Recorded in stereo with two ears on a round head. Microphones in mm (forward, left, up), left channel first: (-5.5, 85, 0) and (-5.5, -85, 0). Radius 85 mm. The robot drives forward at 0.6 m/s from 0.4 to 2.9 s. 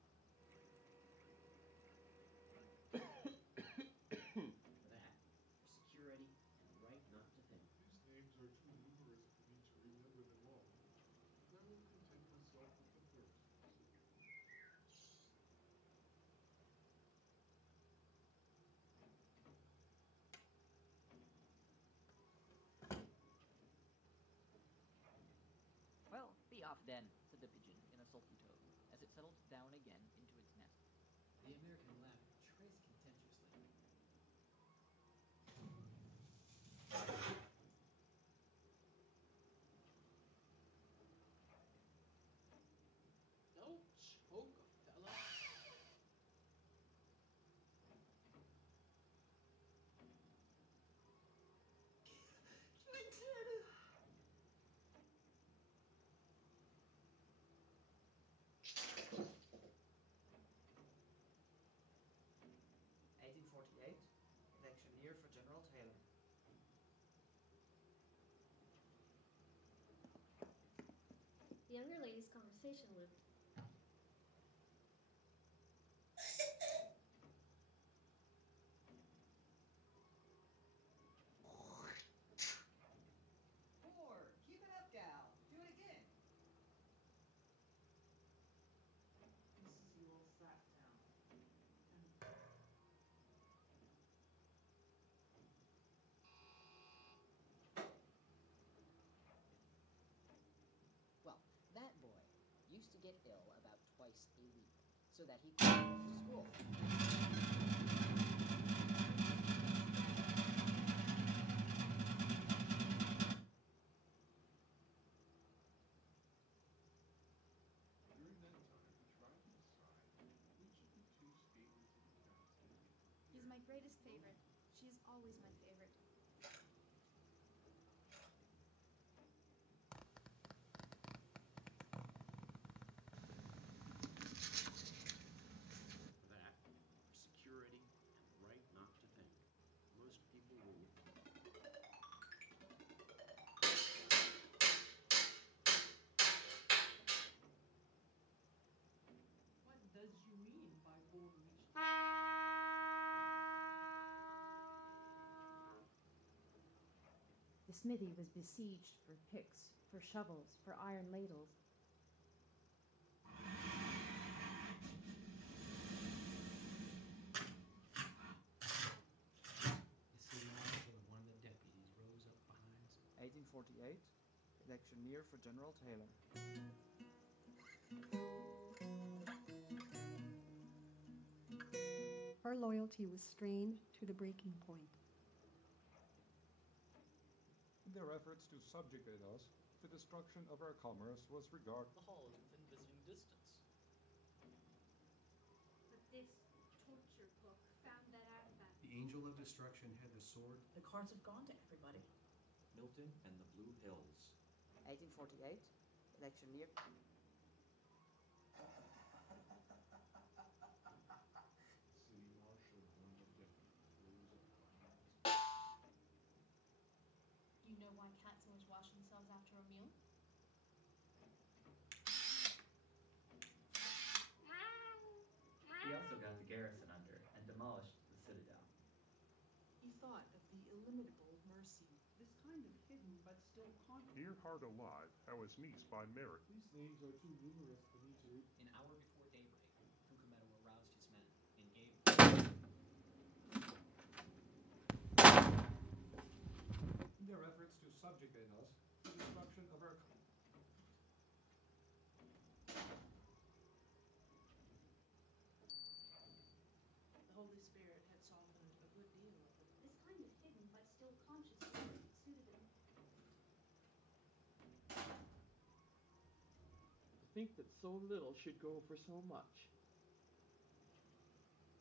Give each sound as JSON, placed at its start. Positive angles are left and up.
{"t": 2.9, "sound": "a cough", "side_deg": -10, "distance_m": 0.6}
{"t": 4.8, "sound": "a man speaking", "side_deg": -30, "distance_m": 6.5}
{"t": 7.8, "sound": "a man speaking", "side_deg": -25, "distance_m": 8.0}
{"t": 13.9, "sound": "a bird", "side_deg": -60, "distance_m": 4.0}
{"t": 20.3, "sound": "a drawer", "side_deg": 15, "distance_m": 1.4}
{"t": 26.1, "sound": "a man speaking", "side_deg": 10, "distance_m": 0.6}
{"t": 31.4, "sound": "a man speaking", "side_deg": -20, "distance_m": 8.0}
{"t": 35.4, "sound": "an explosion", "side_deg": -40, "distance_m": 4.0}
{"t": 36.9, "sound": "tearing paper", "side_deg": -80, "distance_m": 3.5}
{"t": 43.5, "sound": "a woman speaking", "side_deg": -30, "distance_m": 3.0}
{"t": 45.1, "sound": "sawing", "side_deg": -15, "distance_m": 1.3}
{"t": 52.0, "sound": "a sneeze", "side_deg": -20, "distance_m": 7.5}
{"t": 58.6, "sound": "breaking glass", "side_deg": -45, "distance_m": 7.0}
{"t": 63.2, "sound": "a man speaking", "side_deg": -40, "distance_m": 5.5}
{"t": 70.0, "sound": "running footsteps", "side_deg": -20, "distance_m": 1.1}
{"t": 71.7, "sound": "a woman speaking", "side_deg": 30, "distance_m": 1.7}
{"t": 73.2, "sound": "tape being pulled", "side_deg": -55, "distance_m": 3.0}
{"t": 76.2, "sound": "a baby crying", "side_deg": -60, "distance_m": 3.0}
{"t": 81.4, "sound": "throat clearing", "side_deg": 20, "distance_m": 1.1}
{"t": 83.8, "sound": "a woman speaking", "side_deg": -40, "distance_m": 4.0}
{"t": 89.6, "sound": "a woman speaking", "side_deg": -70, "distance_m": 5.5}
{"t": 92.2, "sound": "a thud", "side_deg": -45, "distance_m": 2.5}
{"t": 96.2, "sound": "a buzzer", "side_deg": -85, "distance_m": 3.0}
{"t": 97.8, "sound": "a thud", "side_deg": -50, "distance_m": 6.0}
{"t": 101.2, "sound": "a man speaking", "side_deg": 20, "distance_m": 0.9}
{"t": 105.6, "sound": "a rattle", "side_deg": -40, "distance_m": 1.2}
{"t": 118.2, "sound": "a man speaking", "side_deg": -40, "distance_m": 6.0}
{"t": 123.3, "sound": "a woman speaking", "side_deg": -55, "distance_m": 1.5}
{"t": 125.2, "sound": "a camera shutter", "side_deg": -50, "distance_m": 5.0}
{"t": 129.9, "sound": "a zipper", "side_deg": 5, "distance_m": 0.6}
{"t": 133.1, "sound": "writing", "side_deg": -55, "distance_m": 0.8}
{"t": 136.2, "sound": "a man speaking", "side_deg": -75, "distance_m": 1.5}
{"t": 141.0, "sound": "a ringtone", "side_deg": -50, "distance_m": 5.5}
{"t": 143.6, "sound": "hammering", "side_deg": -75, "distance_m": 2.5}
{"t": 149.6, "sound": "a woman speaking", "side_deg": -50, "distance_m": 5.0}
{"t": 151.8, "sound": "a trumpet", "side_deg": 15, "distance_m": 2.0}
{"t": 157.7, "sound": "a woman speaking", "side_deg": 15, "distance_m": 0.5}
{"t": 163.2, "sound": "breathing", "side_deg": -75, "distance_m": 4.0}
{"t": 167.3, "sound": "tearing paper", "side_deg": -75, "distance_m": 3.5}
{"t": 170.1, "sound": "a man speaking", "side_deg": -55, "distance_m": 2.0}
{"t": 173.2, "sound": "a man speaking", "side_deg": 20, "distance_m": 0.5}
{"t": 176.3, "sound": "a guitar", "side_deg": 0, "distance_m": 0.5}
{"t": 182.4, "sound": "a woman speaking", "side_deg": 5, "distance_m": 0.6}
{"t": 187.8, "sound": "a man speaking", "side_deg": 20, "distance_m": 0.8}
{"t": 191.9, "sound": "a man speaking", "side_deg": 0, "distance_m": 2.0}
{"t": 195.9, "sound": "a woman speaking", "side_deg": -25, "distance_m": 7.5}
{"t": 198.8, "sound": "a man speaking", "side_deg": -60, "distance_m": 2.5}
{"t": 200.8, "sound": "a woman speaking", "side_deg": -75, "distance_m": 3.0}
{"t": 202.7, "sound": "a man speaking", "side_deg": -30, "distance_m": 2.5}
{"t": 204.8, "sound": "a man speaking", "side_deg": 15, "distance_m": 0.6}
{"t": 206.8, "sound": "a clap", "side_deg": -45, "distance_m": 3.5}
{"t": 208.5, "sound": "laughter", "side_deg": -65, "distance_m": 5.0}
{"t": 211.9, "sound": "a man speaking", "side_deg": -55, "distance_m": 7.5}
{"t": 215.2, "sound": "a snare drum", "side_deg": 30, "distance_m": 1.4}
{"t": 217.6, "sound": "a woman speaking", "side_deg": 30, "distance_m": 1.9}
{"t": 221.9, "sound": "a camera shutter", "side_deg": -75, "distance_m": 1.9}
{"t": 224.4, "sound": "a cat meowing", "side_deg": 60, "distance_m": 1.2}
{"t": 225.8, "sound": "a man speaking", "side_deg": -60, "distance_m": 6.5}
{"t": 229.8, "sound": "a woman speaking", "side_deg": -70, "distance_m": 2.0}
{"t": 232.2, "sound": "a woman speaking", "side_deg": 5, "distance_m": 1.9}
{"t": 234.2, "sound": "a man speaking", "side_deg": 15, "distance_m": 0.7}
{"t": 236.5, "sound": "a man speaking", "side_deg": -20, "distance_m": 2.0}
{"t": 238.6, "sound": "a man speaking", "side_deg": -35, "distance_m": 3.5}
{"t": 242.1, "sound": "a door slam", "side_deg": -5, "distance_m": 0.5}
{"t": 247.2, "sound": "a man speaking", "side_deg": -40, "distance_m": 6.0}
{"t": 249.0, "sound": "a door slam", "side_deg": -50, "distance_m": 7.5}
{"t": 255.7, "sound": "a bell", "side_deg": 25, "distance_m": 0.8}
{"t": 257.3, "sound": "a woman speaking", "side_deg": -60, "distance_m": 2.0}
{"t": 259.8, "sound": "a woman speaking", "side_deg": -20, "distance_m": 7.5}
{"t": 261.6, "sound": "a door slam", "side_deg": -55, "distance_m": 4.0}
{"t": 267.2, "sound": "a woman speaking", "side_deg": -10, "distance_m": 0.7}